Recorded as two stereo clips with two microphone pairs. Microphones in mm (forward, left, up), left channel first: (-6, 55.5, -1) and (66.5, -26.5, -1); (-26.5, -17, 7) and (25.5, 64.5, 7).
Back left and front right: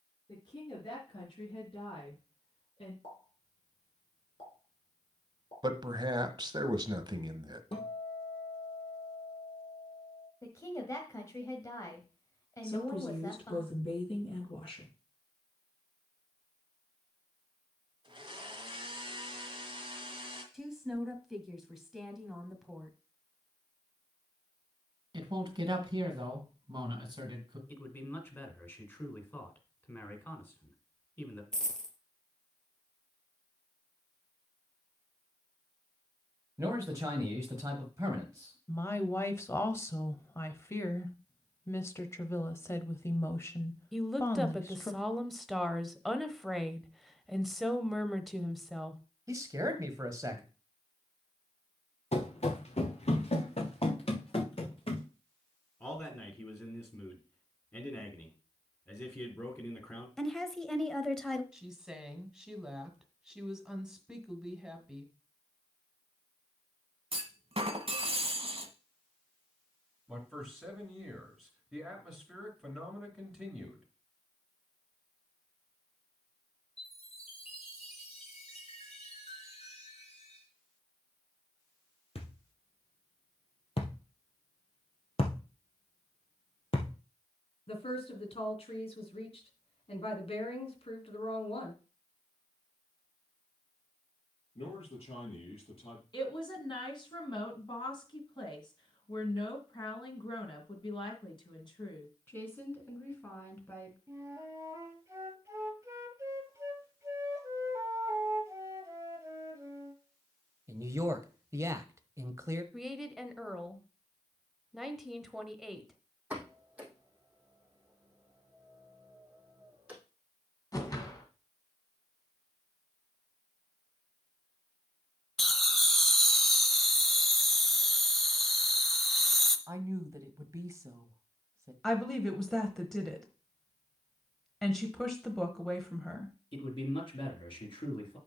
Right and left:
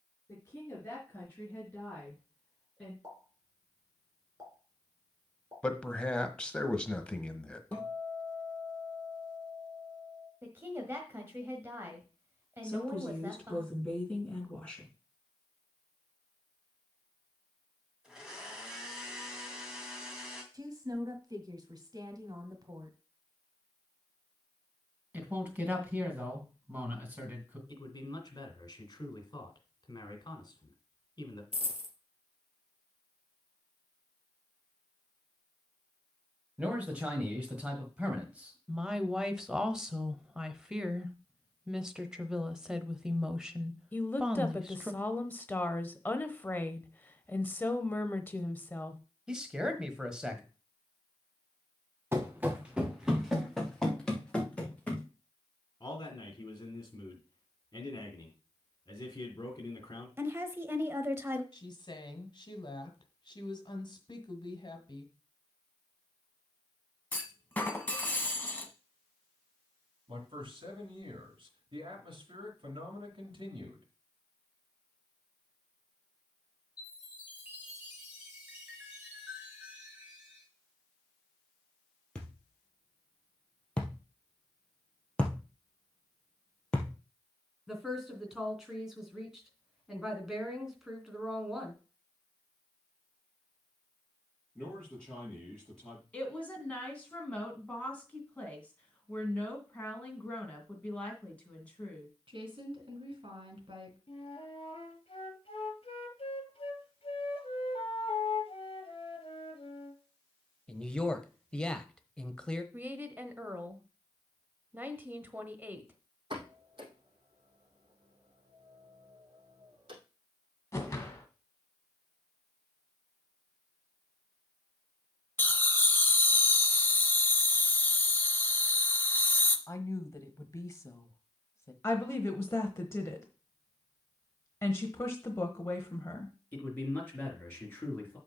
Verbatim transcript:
The king of that country had died, and But perhaps there was nothing in that. The king of that country had died, and no one was left behind. Soap was used both in bathing and washing. Two snowed-up figures were standing on the port. It won't get up here, though, Mona asserted. It would be much better, she truly thought, to marry Coniston, even though... Nor is the Chinese the type of permanence. My wife's also, I fear, Mister Travilla said with emotion. He looked up at the solemn stars, unafraid, and so murmured to himself, "He scared me for a second." All that night he was in this mood, and in agony, as if he had broken in the crown. "And has he any other title?" She sang, she laughed, she was unspeakably happy. But for seven years, the atmospheric phenomena continued. The first of the tall trees was reached, and by the bearings proved the wrong one. Nor is the Chinese the type... It was a nice, remote, bosky place where no prowling grown-up would be likely to intrude. Chastened and refined by... In New York, the act, in clear... Created an earl, nineteen twenty-eight. I knew that it would be so, said... I believe it was that that did it. And she pushed the book away from her. It would be much better, she truly thought.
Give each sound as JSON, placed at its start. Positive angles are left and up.
{"t": 0.3, "sound": "a woman speaking", "azimuth_deg": 180, "distance_m": 3.5}
{"t": 3.0, "sound": "a pop", "azimuth_deg": 110, "distance_m": 3.0}
{"t": 5.6, "sound": "a man speaking", "azimuth_deg": -50, "distance_m": 1.2}
{"t": 7.7, "sound": "a guitar", "azimuth_deg": 160, "distance_m": 2.5}
{"t": 10.4, "sound": "a woman speaking", "azimuth_deg": 100, "distance_m": 1.7}
{"t": 12.6, "sound": "a woman speaking", "azimuth_deg": 160, "distance_m": 3.5}
{"t": 18.0, "sound": "a blender", "azimuth_deg": -25, "distance_m": 2.0}
{"t": 20.5, "sound": "a woman speaking", "azimuth_deg": 40, "distance_m": 2.0}
{"t": 25.1, "sound": "a man speaking", "azimuth_deg": -10, "distance_m": 2.5}
{"t": 27.7, "sound": "a man speaking", "azimuth_deg": -160, "distance_m": 2.0}
{"t": 31.5, "sound": "a dropped coin", "azimuth_deg": 45, "distance_m": 1.4}
{"t": 36.6, "sound": "a man speaking", "azimuth_deg": -10, "distance_m": 1.6}
{"t": 38.7, "sound": "a woman speaking", "azimuth_deg": 130, "distance_m": 0.9}
{"t": 43.9, "sound": "a woman speaking", "azimuth_deg": -135, "distance_m": 0.9}
{"t": 49.3, "sound": "a man speaking", "azimuth_deg": -20, "distance_m": 1.5}
{"t": 52.1, "sound": "running footsteps", "azimuth_deg": 120, "distance_m": 1.8}
{"t": 55.8, "sound": "a man speaking", "azimuth_deg": -165, "distance_m": 2.5}
{"t": 60.2, "sound": "a woman speaking", "azimuth_deg": 50, "distance_m": 1.1}
{"t": 61.5, "sound": "a woman speaking", "azimuth_deg": -135, "distance_m": 1.8}
{"t": 67.1, "sound": "a clunk", "azimuth_deg": -55, "distance_m": 1.0}
{"t": 70.1, "sound": "a man speaking", "azimuth_deg": 40, "distance_m": 3.0}
{"t": 76.8, "sound": "a chime", "azimuth_deg": 135, "distance_m": 5.0}
{"t": 82.2, "sound": "a thud", "azimuth_deg": 155, "distance_m": 1.8}
{"t": 87.7, "sound": "a woman speaking", "azimuth_deg": 140, "distance_m": 3.0}
{"t": 94.5, "sound": "a man speaking", "azimuth_deg": 155, "distance_m": 5.0}
{"t": 96.1, "sound": "a woman speaking", "azimuth_deg": 165, "distance_m": 2.5}
{"t": 102.3, "sound": "a woman speaking", "azimuth_deg": 60, "distance_m": 3.0}
{"t": 104.1, "sound": "a flute", "azimuth_deg": -110, "distance_m": 1.4}
{"t": 110.7, "sound": "a man speaking", "azimuth_deg": -50, "distance_m": 1.0}
{"t": 112.7, "sound": "a woman speaking", "azimuth_deg": 35, "distance_m": 1.3}
{"t": 116.3, "sound": "a pop", "azimuth_deg": 25, "distance_m": 2.5}
{"t": 120.7, "sound": "a whoosh", "azimuth_deg": 180, "distance_m": 1.6}
{"t": 125.4, "sound": "laughter", "azimuth_deg": -145, "distance_m": 0.9}
{"t": 129.7, "sound": "a woman speaking", "azimuth_deg": -90, "distance_m": 1.1}
{"t": 131.8, "sound": "a woman speaking", "azimuth_deg": -140, "distance_m": 1.0}
{"t": 136.5, "sound": "a man speaking", "azimuth_deg": 165, "distance_m": 3.5}